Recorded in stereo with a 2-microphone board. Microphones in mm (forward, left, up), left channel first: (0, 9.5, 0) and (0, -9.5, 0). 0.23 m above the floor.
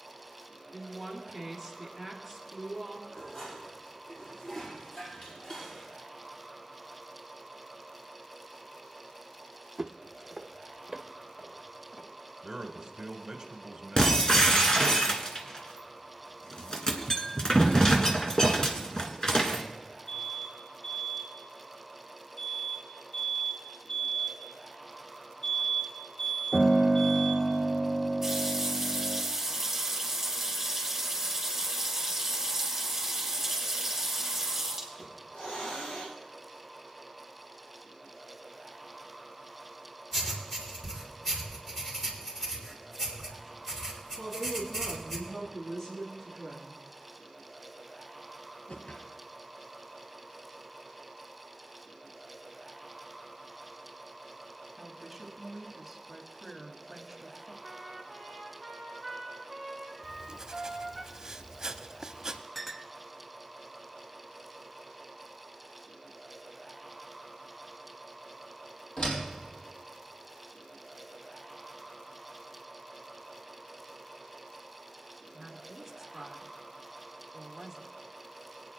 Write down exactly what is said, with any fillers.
In one case, the axe flew off. There are the stale vegetables now. While they were gone, we helped Elizabeth to drown. Our bishop Monitas by prayer quenched her fire. Or was it?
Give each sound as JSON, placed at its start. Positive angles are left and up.
{"t": 0.7, "sound": "a woman speaking", "side_deg": 10, "distance_m": 3.0}
{"t": 3.1, "sound": "dishes clattering", "side_deg": 35, "distance_m": 6.0}
{"t": 9.8, "sound": "footsteps", "side_deg": -35, "distance_m": 0.6}
{"t": 12.4, "sound": "a man speaking", "side_deg": -15, "distance_m": 1.2}
{"t": 14.0, "sound": "breaking glass", "side_deg": 35, "distance_m": 1.6}
{"t": 20.1, "sound": "an alarm", "side_deg": 65, "distance_m": 6.5}
{"t": 26.5, "sound": "a piano", "side_deg": 60, "distance_m": 1.9}
{"t": 28.2, "sound": "a running tap", "side_deg": -5, "distance_m": 3.5}
{"t": 35.0, "sound": "a hiss", "side_deg": 75, "distance_m": 5.5}
{"t": 40.1, "sound": "writing", "side_deg": 20, "distance_m": 4.5}
{"t": 44.2, "sound": "a woman speaking", "side_deg": 30, "distance_m": 4.0}
{"t": 48.7, "sound": "a whoosh", "side_deg": 80, "distance_m": 1.1}
{"t": 54.8, "sound": "a woman speaking", "side_deg": 0, "distance_m": 1.1}
{"t": 57.6, "sound": "a trumpet", "side_deg": 20, "distance_m": 2.5}
{"t": 60.0, "sound": "writing", "side_deg": -25, "distance_m": 0.7}
{"t": 62.5, "sound": "a clink", "side_deg": 5, "distance_m": 0.8}
{"t": 69.0, "sound": "a door slam", "side_deg": 50, "distance_m": 6.0}
{"t": 75.3, "sound": "a woman speaking", "side_deg": 0, "distance_m": 1.9}